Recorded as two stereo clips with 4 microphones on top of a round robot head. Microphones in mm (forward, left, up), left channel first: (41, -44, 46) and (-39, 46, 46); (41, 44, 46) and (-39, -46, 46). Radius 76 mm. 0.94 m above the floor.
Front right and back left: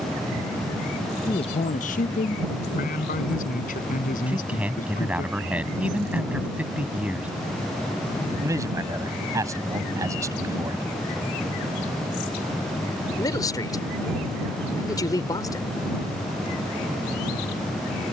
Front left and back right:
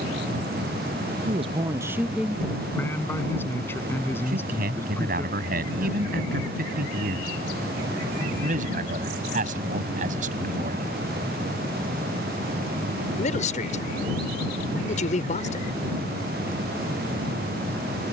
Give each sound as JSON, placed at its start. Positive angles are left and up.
{"t": 1.3, "sound": "a man speaking", "azimuth_deg": -105}
{"t": 2.7, "sound": "a man speaking", "azimuth_deg": -25}
{"t": 4.3, "sound": "a man speaking", "azimuth_deg": -150}
{"t": 8.4, "sound": "a man speaking", "azimuth_deg": -160}
{"t": 13.2, "sound": "a man speaking", "azimuth_deg": 15}